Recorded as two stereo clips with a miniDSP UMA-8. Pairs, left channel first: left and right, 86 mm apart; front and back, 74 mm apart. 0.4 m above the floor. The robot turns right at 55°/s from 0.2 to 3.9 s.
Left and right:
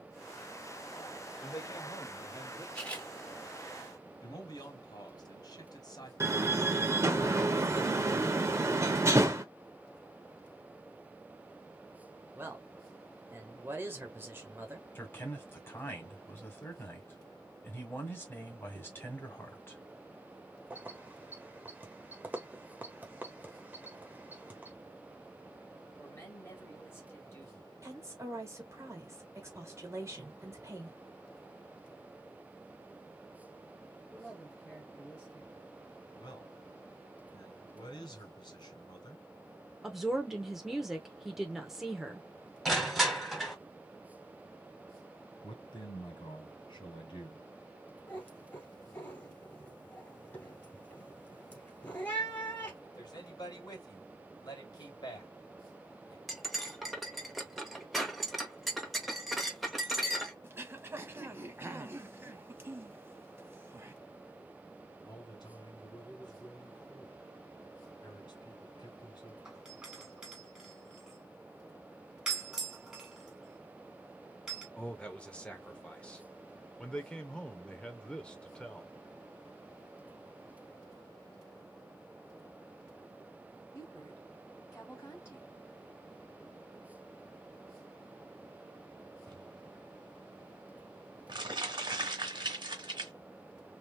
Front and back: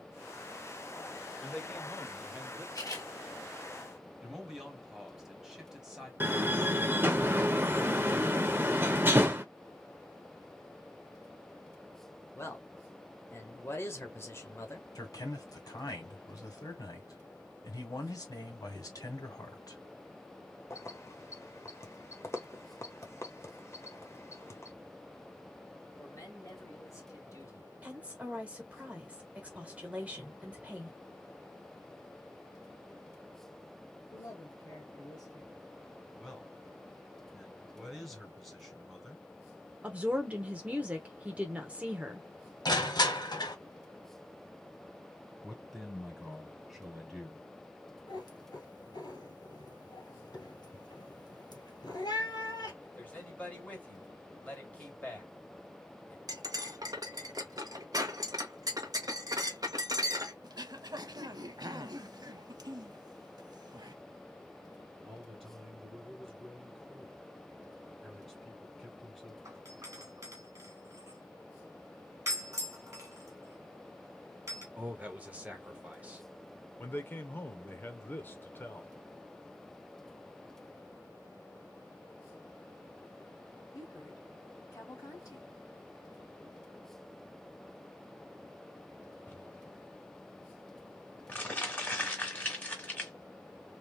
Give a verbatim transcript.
When they came home, they had good. And more beyond paused and shifted sideways. Well, and what is her position, Mother? Sir Kenneth the Kind was the third knight, and he won his name by his tender heart. Hence arise surprise, expostulation, and pain. Well, and what is her position, Mother? Absorbed in his music, he did not see her. What then, my God, shall I do? If there's anybody with you, let him keep back. Oh, that was a sacrifice. When they came home, they had this to tell.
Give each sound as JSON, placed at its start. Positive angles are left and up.
{"t": 1.4, "sound": "a man speaking", "azimuth_deg": 70, "distance_m": 1.3}
{"t": 2.8, "sound": "a camera shutter", "azimuth_deg": 10, "distance_m": 2.0}
{"t": 4.2, "sound": "a man speaking", "azimuth_deg": 100, "distance_m": 2.0}
{"t": 6.2, "sound": "a door slam", "azimuth_deg": -130, "distance_m": 0.7}
{"t": 12.3, "sound": "a man speaking", "azimuth_deg": -35, "distance_m": 1.1}
{"t": 14.9, "sound": "a man speaking", "azimuth_deg": 25, "distance_m": 2.0}
{"t": 20.7, "sound": "keys jangling", "azimuth_deg": -30, "distance_m": 1.1}
{"t": 26.0, "sound": "a man speaking", "azimuth_deg": 35, "distance_m": 2.5}
{"t": 27.8, "sound": "a woman speaking", "azimuth_deg": -120, "distance_m": 1.7}
{"t": 34.1, "sound": "a man speaking", "azimuth_deg": 5, "distance_m": 1.2}
{"t": 36.2, "sound": "a man speaking", "azimuth_deg": 85, "distance_m": 2.5}
{"t": 39.8, "sound": "a woman speaking", "azimuth_deg": -170, "distance_m": 0.8}
{"t": 42.6, "sound": "crushing", "azimuth_deg": 0, "distance_m": 1.3}
{"t": 45.4, "sound": "a man speaking", "azimuth_deg": 90, "distance_m": 2.5}
{"t": 48.1, "sound": "a cat meowing", "azimuth_deg": 25, "distance_m": 2.0}
{"t": 52.8, "sound": "a man speaking", "azimuth_deg": 65, "distance_m": 2.0}
{"t": 56.3, "sound": "cutlery clinking", "azimuth_deg": 180, "distance_m": 0.9}
{"t": 60.4, "sound": "throat clearing", "azimuth_deg": -155, "distance_m": 0.6}
{"t": 65.0, "sound": "a man speaking", "azimuth_deg": 80, "distance_m": 2.5}
{"t": 69.5, "sound": "a doorbell", "azimuth_deg": -165, "distance_m": 2.0}
{"t": 74.8, "sound": "a man speaking", "azimuth_deg": 145, "distance_m": 1.1}
{"t": 76.8, "sound": "a man speaking", "azimuth_deg": 20, "distance_m": 0.8}
{"t": 83.7, "sound": "a woman speaking", "azimuth_deg": 30, "distance_m": 1.9}
{"t": 89.3, "sound": "crumpling", "azimuth_deg": -65, "distance_m": 1.3}